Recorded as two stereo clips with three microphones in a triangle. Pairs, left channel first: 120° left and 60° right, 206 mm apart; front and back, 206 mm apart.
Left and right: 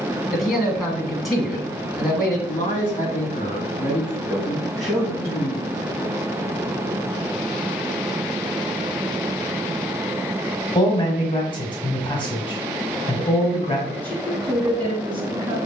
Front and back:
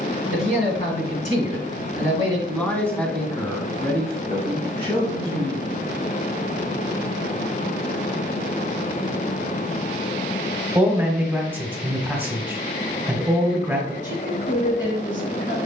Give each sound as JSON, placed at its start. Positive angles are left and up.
{"t": 0.3, "sound": "a man speaking", "azimuth_deg": 30, "distance_m": 1.5}
{"t": 2.5, "sound": "a man speaking", "azimuth_deg": 75, "distance_m": 1.2}
{"t": 4.3, "sound": "a man speaking", "azimuth_deg": 25, "distance_m": 1.8}
{"t": 10.8, "sound": "a man speaking", "azimuth_deg": 115, "distance_m": 1.1}
{"t": 14.0, "sound": "a woman speaking", "azimuth_deg": 5, "distance_m": 2.5}